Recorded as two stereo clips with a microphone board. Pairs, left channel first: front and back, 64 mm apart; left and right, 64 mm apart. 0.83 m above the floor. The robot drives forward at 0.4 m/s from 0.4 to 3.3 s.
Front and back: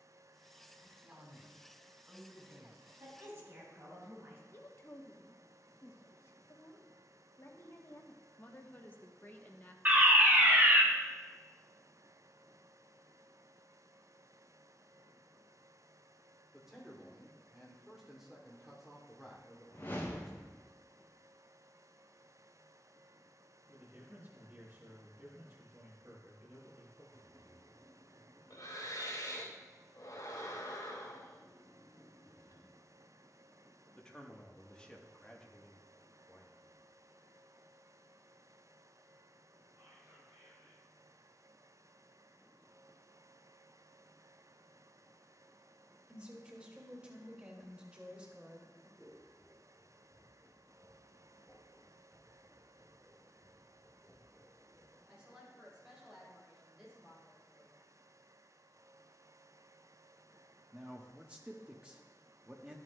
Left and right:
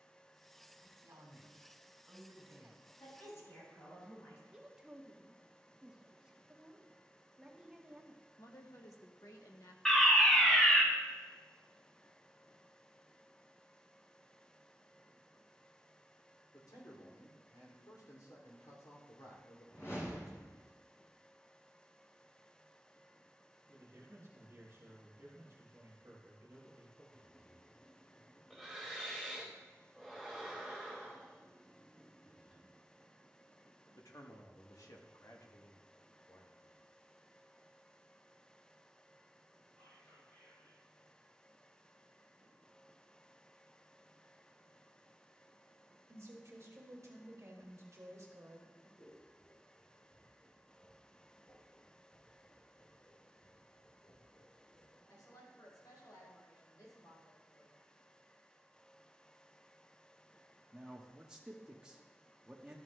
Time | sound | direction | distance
0.8 | a woman speaking | 125° right | 2.5 m
3.0 | a woman speaking | 130° left | 3.5 m
4.5 | a woman speaking | 15° right | 1.1 m
8.4 | a woman speaking | 60° left | 1.1 m
9.8 | a fire alarm | 165° left | 1.4 m
16.5 | a man speaking | 95° left | 2.5 m
19.7 | a whoosh | 55° left | 3.5 m
23.7 | a man speaking | 130° right | 3 m
27.1 | breathing | 5° left | 3 m
34.0 | a man speaking | 75° left | 1.1 m
39.8 | whispering | 150° left | 4.5 m
46.1 | a woman speaking | 115° right | 1.7 m
49.0 | scissors | 75° left | 3 m
55.1 | a woman speaking | 95° left | 4 m
60.7 | a man speaking | 135° right | 0.8 m